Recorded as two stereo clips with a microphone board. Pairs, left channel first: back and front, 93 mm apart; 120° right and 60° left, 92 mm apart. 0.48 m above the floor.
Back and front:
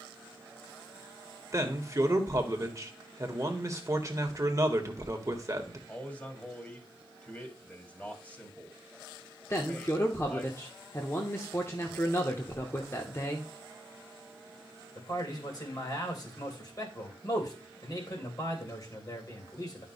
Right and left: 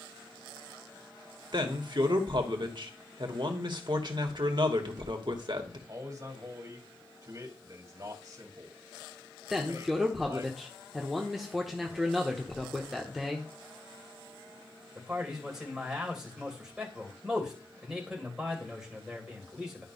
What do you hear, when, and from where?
1.5 s a man speaking: 50° left, 1.4 m
5.9 s a man speaking: 110° left, 2.5 m
9.5 s a man speaking: 145° left, 0.9 m
14.9 s a man speaking: 140° left, 2.5 m